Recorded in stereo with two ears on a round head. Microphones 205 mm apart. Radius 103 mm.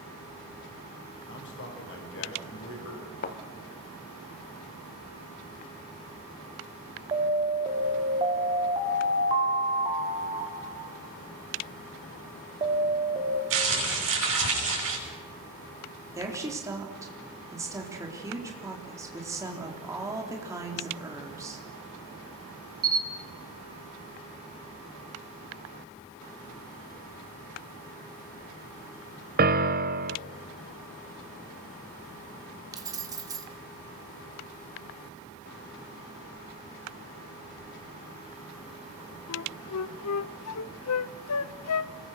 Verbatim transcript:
I'm stopping like gas and liquor. There she stopped and stuffed her huge pockets with some of all the kinds of herbs.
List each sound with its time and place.
1.3 s a man speaking: 55° left (ahead or behind), 5 m; by 3.1 s 65° left (ahead or behind), 6 m
3.2 s a thud: 40° left (ahead or behind), 1.5 m
7.1 s an alarm: 25° right (ahead or behind), 2 m
13.5 s crumpling: 60° right (ahead or behind), 6.5 m
16.1 s a woman speaking: 15° right (ahead or behind), 3.5 m
22.8 s a camera shutter: 20° right (ahead or behind), 2.5 m
29.4 s a piano: 40° right (ahead or behind), 0.6 m
32.7 s keys jangling: 15° right (ahead or behind), 1.8 m
39.3 s a flute: 70° left (ahead or behind), 0.6 m